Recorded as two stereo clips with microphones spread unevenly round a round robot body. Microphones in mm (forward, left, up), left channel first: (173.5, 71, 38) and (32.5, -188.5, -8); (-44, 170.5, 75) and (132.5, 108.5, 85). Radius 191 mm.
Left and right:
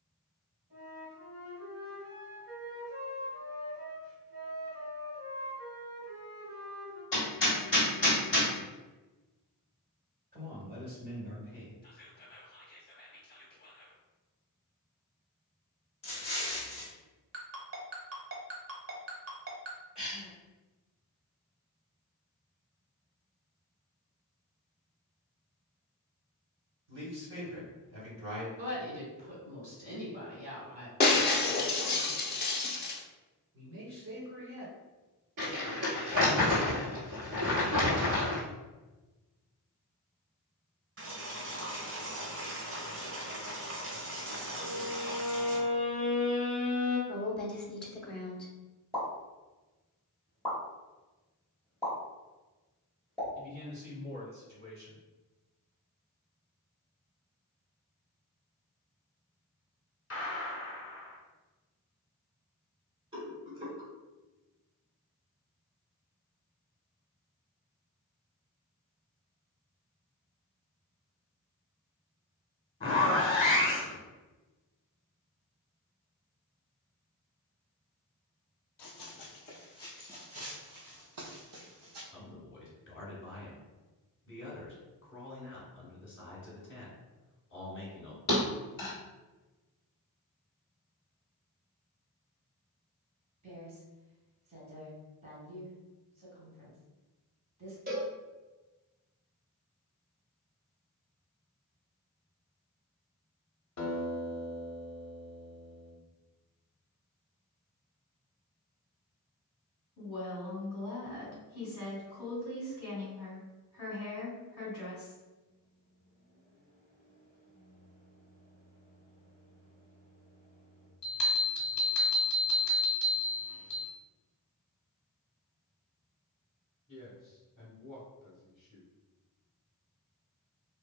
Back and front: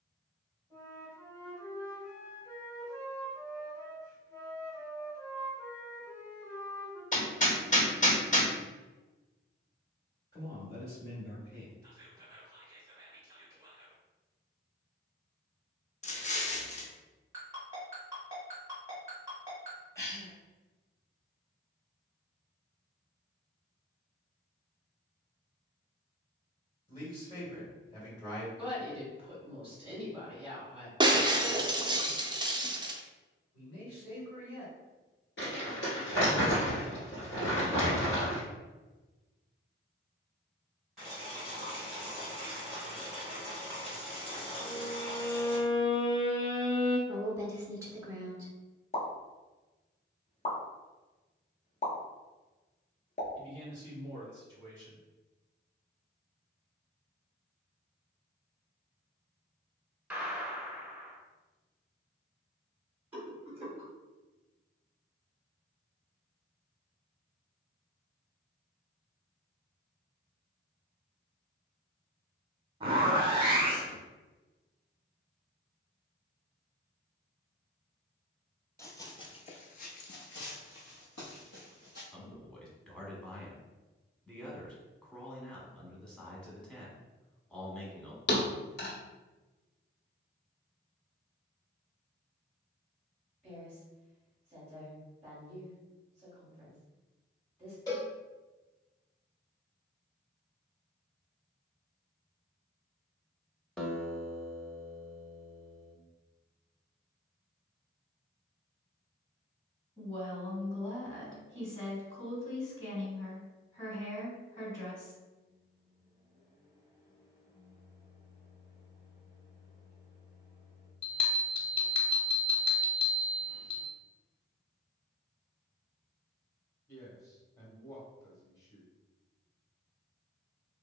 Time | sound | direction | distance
0.7 | a flute | 130° right | 1.8 m
7.1 | hammering | 120° left | 1.1 m
10.3 | a man speaking | 155° right | 1.7 m
11.8 | whispering | 45° left | 0.9 m
16.0 | an explosion | 135° left | 0.7 m
17.3 | a ringtone | 95° right | 0.8 m
19.9 | a cough | 175° right | 0.8 m
26.9 | a man speaking | 135° right | 1.9 m
28.6 | a woman speaking | 100° right | 1.4 m
31.0 | breaking glass | 25° left | 0.6 m
33.5 | a man speaking | 165° right | 1.9 m
35.4 | crumpling | 160° right | 1.3 m
41.0 | boiling | 110° right | 1.2 m
44.6 | a violin | 170° left | 0.6 m
47.1 | a woman speaking | 40° left | 0.8 m
48.9 | a pop | 150° left | 1.0 m
53.4 | a man speaking | 120° right | 1.8 m
60.1 | a gunshot | 65° left | 0.9 m
63.1 | a rattle | 95° right | 1.4 m
72.8 | a zipper | 15° left | 1.4 m
78.8 | running footsteps | 85° left | 0.8 m
82.1 | a man speaking | 85° left | 1.4 m
88.3 | a thud | 125° left | 0.9 m
93.4 | a woman speaking | 105° right | 1.3 m
97.9 | a cowbell | 140° right | 1.7 m
103.8 | a guitar | 80° left | 0.9 m
110.0 | a woman speaking | 115° left | 1.6 m
115.5 | a microwave | 160° right | 1.2 m
121.0 | a bell | 105° left | 1.2 m
126.9 | a man speaking | 110° left | 1.6 m